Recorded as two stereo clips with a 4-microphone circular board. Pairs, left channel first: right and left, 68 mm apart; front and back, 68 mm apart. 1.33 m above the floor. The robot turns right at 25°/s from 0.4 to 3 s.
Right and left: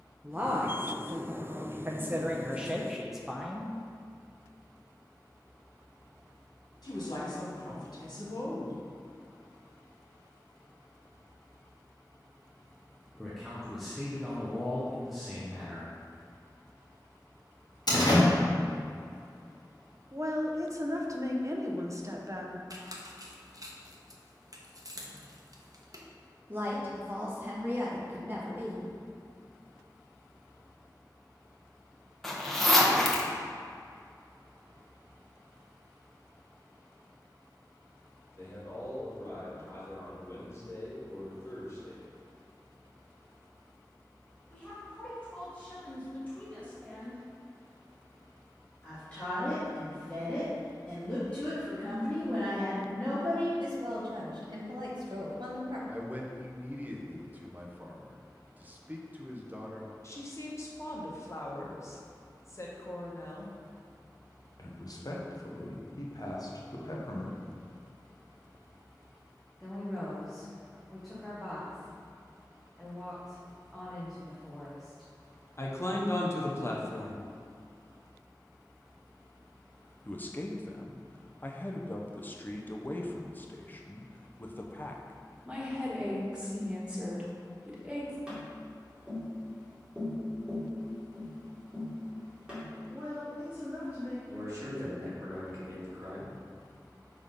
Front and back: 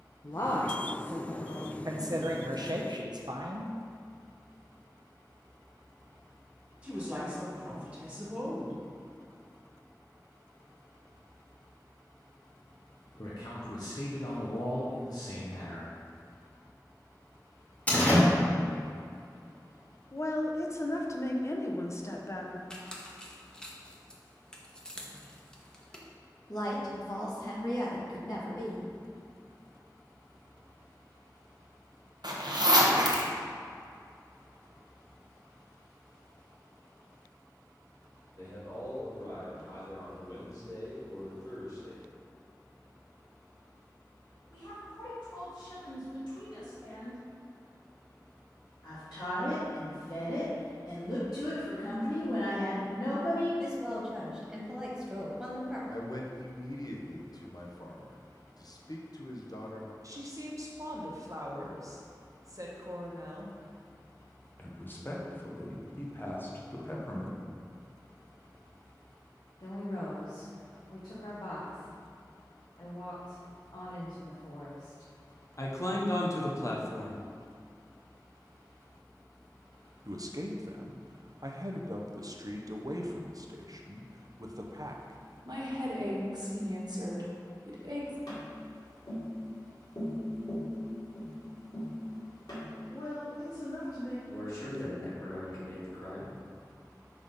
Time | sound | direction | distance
0.2 | a woman speaking | 20° left | 0.6 m
1.9 | a man speaking | 145° left | 0.6 m
6.8 | a woman speaking | 105° right | 2.5 m
13.2 | a man speaking | straight ahead | 1.0 m
17.9 | a door slam | 70° right | 1.8 m
20.1 | a woman speaking | 45° left | 0.8 m
22.7 | a squeak | 75° left | 0.8 m
26.5 | a woman speaking | 25° left | 1.8 m
32.2 | a zipper | straight behind | 0.9 m
38.3 | a man speaking | 40° right | 2 m
44.5 | a woman speaking | 20° right | 1.7 m
48.8 | a woman speaking | 15° right | 2 m
53.6 | a woman speaking | 95° left | 1.3 m
55.9 | a man speaking | 25° left | 0.9 m
60.0 | a woman speaking | 140° right | 1.2 m
64.6 | a man speaking | 60° right | 1.1 m
69.6 | a woman speaking | 5° right | 1.1 m
75.6 | a man speaking | 40° right | 0.9 m
80.0 | a man speaking | 155° right | 0.6 m
85.5 | a woman speaking | 165° left | 1.6 m
88.3 | tapping | 15° left | 2 m
92.9 | a woman speaking | 25° left | 2 m
94.3 | a man speaking | 35° left | 2.5 m